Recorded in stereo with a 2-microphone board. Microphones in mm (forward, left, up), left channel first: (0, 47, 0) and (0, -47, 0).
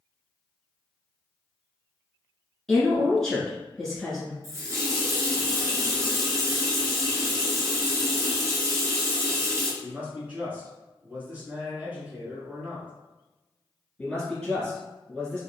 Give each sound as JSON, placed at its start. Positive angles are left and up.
{"t": 2.7, "sound": "a woman speaking", "side_deg": 5, "distance_m": 1.3}
{"t": 4.4, "sound": "a running tap", "side_deg": -35, "distance_m": 1.0}
{"t": 9.8, "sound": "a man speaking", "side_deg": -15, "distance_m": 1.2}
{"t": 14.0, "sound": "a man speaking", "side_deg": 10, "distance_m": 1.3}